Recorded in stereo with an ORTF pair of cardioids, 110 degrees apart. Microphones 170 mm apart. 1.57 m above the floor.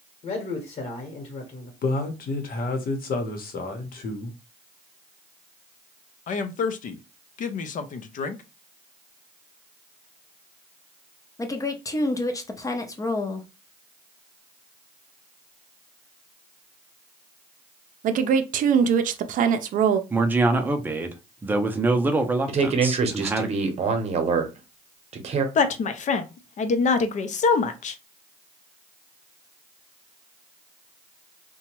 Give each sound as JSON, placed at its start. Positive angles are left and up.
{"t": 0.2, "sound": "a man speaking", "azimuth_deg": 40, "distance_m": 1.2}
{"t": 1.8, "sound": "a man speaking", "azimuth_deg": 60, "distance_m": 1.0}
{"t": 6.3, "sound": "a man speaking", "azimuth_deg": 50, "distance_m": 0.5}
{"t": 11.4, "sound": "a woman speaking", "azimuth_deg": 20, "distance_m": 0.7}
{"t": 18.0, "sound": "a woman speaking", "azimuth_deg": -55, "distance_m": 0.5}
{"t": 20.1, "sound": "a man speaking", "azimuth_deg": -10, "distance_m": 0.6}
{"t": 22.5, "sound": "a man speaking", "azimuth_deg": -40, "distance_m": 0.9}
{"t": 25.6, "sound": "a woman speaking", "azimuth_deg": 45, "distance_m": 0.6}